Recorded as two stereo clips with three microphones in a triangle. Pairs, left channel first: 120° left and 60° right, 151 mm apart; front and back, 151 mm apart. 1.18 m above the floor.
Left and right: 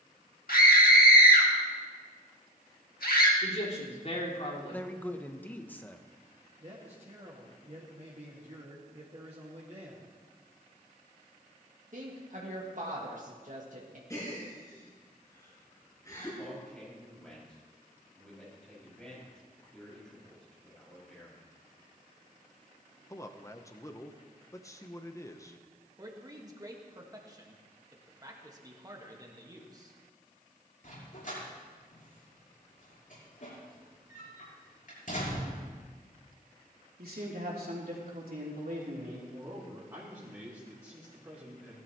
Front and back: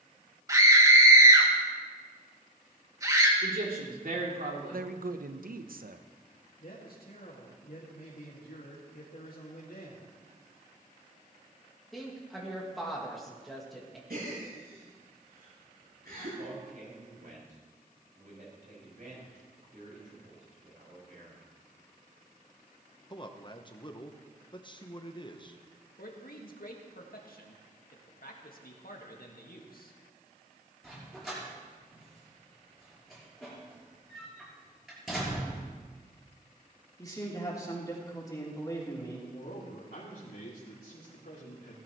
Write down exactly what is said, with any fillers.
Egyptians, very probably. Very good indeed, sir. That is terrible, yet it may be endured if there is only Dan. Think of your father, suggested. All came and went. We had to take advantage of your intervals to get our bearings. Pull up, lads, a little. Let's see what it is. For it breeds great perfection, if the practice be harder than the use. You seem to have some difficulty in believing me. Moreover, I was amazed that since the President had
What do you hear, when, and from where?
0.5 s a scream: 115° left, 2.5 m
3.4 s a man speaking: 165° left, 3 m
4.7 s a man speaking: 160° right, 0.8 m
6.6 s a man speaking: 15° right, 2 m
11.9 s a woman speaking: 90° right, 1.9 m
14.1 s a gasp: 170° right, 6.5 m
16.4 s a man speaking: 155° right, 6.5 m
23.1 s a man speaking: 50° left, 1.0 m
26.0 s a man speaking: 5° left, 1.7 m
30.8 s a dog barking: 95° left, 6 m
37.0 s a man speaking: 65° right, 3.5 m
39.3 s a man speaking: 10° left, 2.5 m